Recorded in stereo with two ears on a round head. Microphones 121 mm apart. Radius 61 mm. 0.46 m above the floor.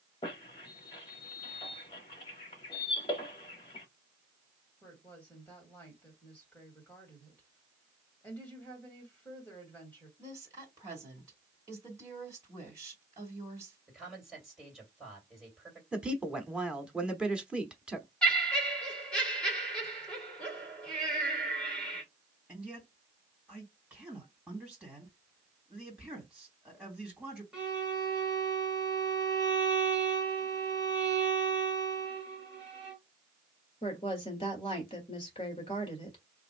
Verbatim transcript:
For it was in that light that Miss Grey regarded it. And did you have any further adventure? This, at present, is the dearest wish of yours. The common sense stage of thought is a perfect... The people went wild when the British fleet took... And yet, I cannot understand the appearance of these quadru... For it was in that light that Miss Grey regarded it.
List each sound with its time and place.
0.2 s a squeak: 40° left (ahead or behind), 1.1 m
4.8 s a woman speaking: 15° left (ahead or behind), 2 m
10.2 s a woman speaking: 25° right (ahead or behind), 2 m
13.9 s a man speaking: 5° right (ahead or behind), 2.5 m
15.9 s a woman speaking: 5° right (ahead or behind), 0.9 m
18.2 s laughter: 5° left (ahead or behind), 1.8 m
22.5 s a man speaking: 10° right (ahead or behind), 2.5 m
27.5 s a violin: 5° right (ahead or behind), 1.6 m
33.8 s a woman speaking: 40° left (ahead or behind), 2 m